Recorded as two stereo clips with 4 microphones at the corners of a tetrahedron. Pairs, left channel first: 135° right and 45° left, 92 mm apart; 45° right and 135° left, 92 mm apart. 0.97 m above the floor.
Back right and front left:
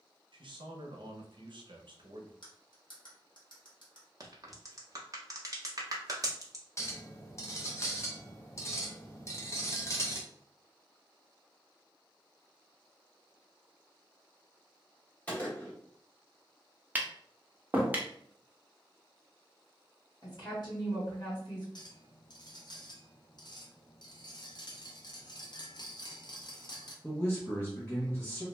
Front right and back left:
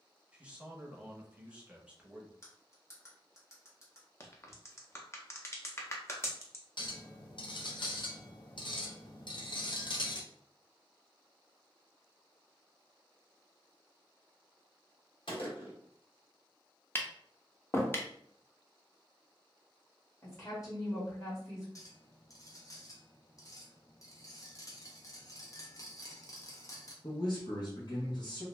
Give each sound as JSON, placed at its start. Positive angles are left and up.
{"t": 0.3, "sound": "a man speaking", "azimuth_deg": 60, "distance_m": 0.7}
{"t": 2.4, "sound": "cutlery clinking", "azimuth_deg": -105, "distance_m": 1.0}
{"t": 4.2, "sound": "a crack", "azimuth_deg": 10, "distance_m": 0.6}
{"t": 6.8, "sound": "a clink", "azimuth_deg": -75, "distance_m": 0.6}
{"t": 15.3, "sound": "a gunshot", "azimuth_deg": -60, "distance_m": 1.1}
{"t": 16.9, "sound": "tapping", "azimuth_deg": -5, "distance_m": 0.5}
{"t": 20.2, "sound": "a woman speaking", "azimuth_deg": -100, "distance_m": 1.7}
{"t": 21.8, "sound": "a clink", "azimuth_deg": -95, "distance_m": 0.6}
{"t": 27.0, "sound": "a man speaking", "azimuth_deg": -70, "distance_m": 0.8}